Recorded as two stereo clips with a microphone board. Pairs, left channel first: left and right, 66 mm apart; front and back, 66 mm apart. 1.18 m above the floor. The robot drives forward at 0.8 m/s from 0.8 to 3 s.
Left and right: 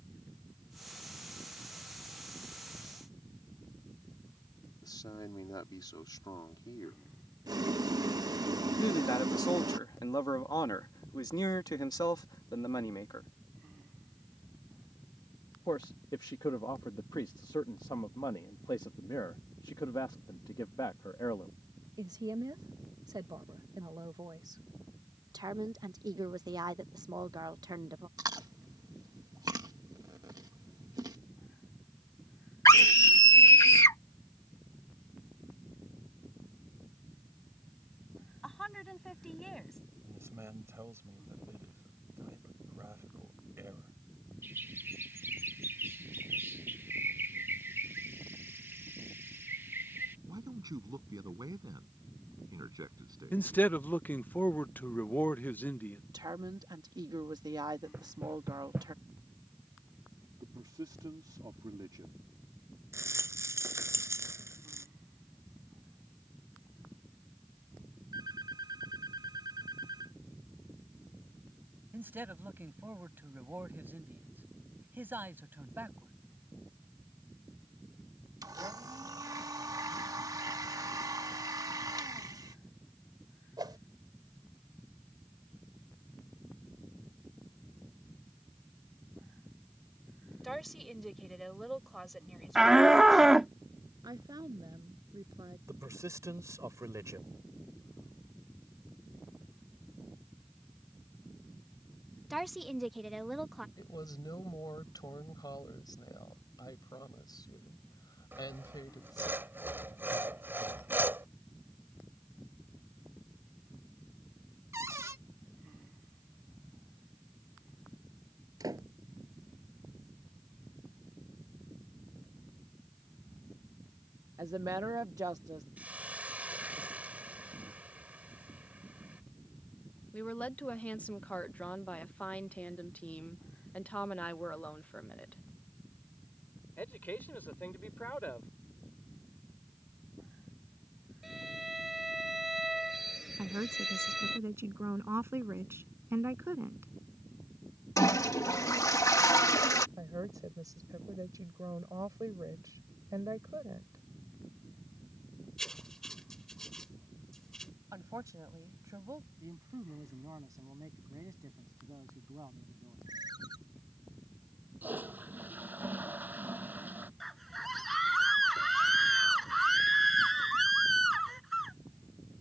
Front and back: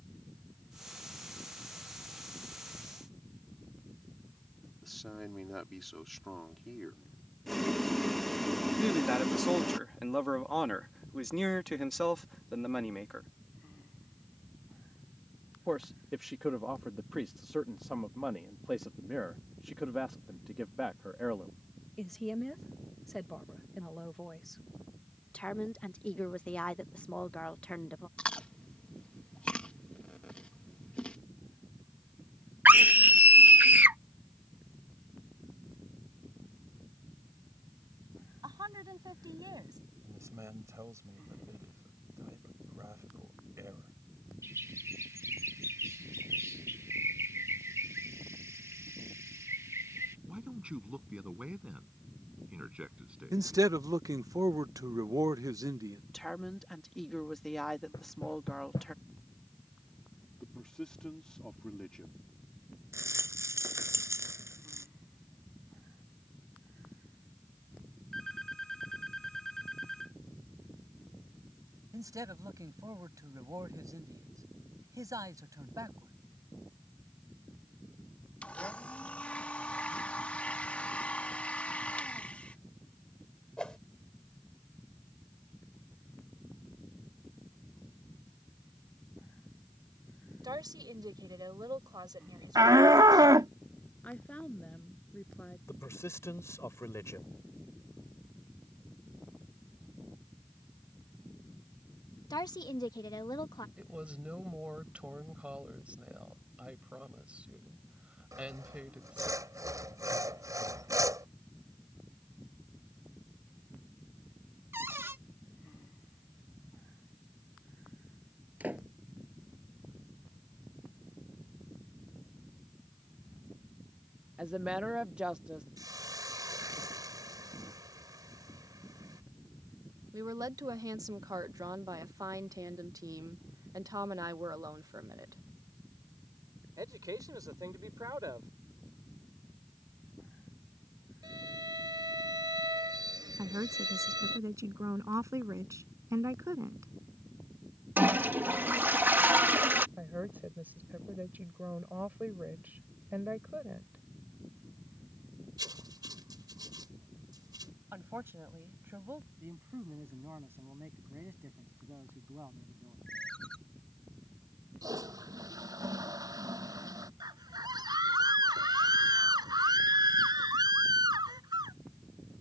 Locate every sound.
4.8 s a man speaking: 85° left
7.5 s boiling: 90° right
8.8 s a man speaking: 85° left
15.7 s a man speaking: 90° left
22.0 s a woman speaking: 90° right
25.3 s a woman speaking: 75° right
28.2 s chewing: 75° right
32.6 s a scream: 120° left
38.4 s a woman speaking: 175° left
40.0 s a man speaking: 140° right
44.4 s a bird: 140° right
50.3 s a man speaking: 110° right
53.3 s a man speaking: 155° left
56.1 s a woman speaking: 85° right
57.9 s knocking: 25° right
60.4 s a man speaking: 80° right
62.9 s a rattle: 135° right
68.1 s a phone ringing: 85° right
71.9 s a man speaking: 150° right
78.4 s a blender: 70° right
83.6 s a whoosh: 80° right
90.4 s a woman speaking: straight behind
92.5 s a shout: 170° right
94.0 s a woman speaking: 70° right
95.7 s a man speaking: 45° right
102.3 s a woman speaking: straight ahead
103.8 s a woman speaking: 105° left
108.3 s sawing: 145° right
114.7 s a cupboard door: 130° right
118.6 s a door slam: 115° right
124.4 s a woman speaking: 110° right
125.8 s a hiss: 155° right
130.1 s a woman speaking: 160° left
136.8 s a man speaking: 155° left
141.2 s a violin: 175° right
143.4 s a woman speaking: 140° right
148.0 s a toilet flushing: 120° left
150.0 s a woman speaking: 115° right
155.6 s writing: 175° left
157.9 s a woman speaking: 125° right
159.4 s a man speaking: 125° right
163.1 s a ringtone: 75° right
164.8 s a toilet flushing: 150° right
167.2 s a scream: straight behind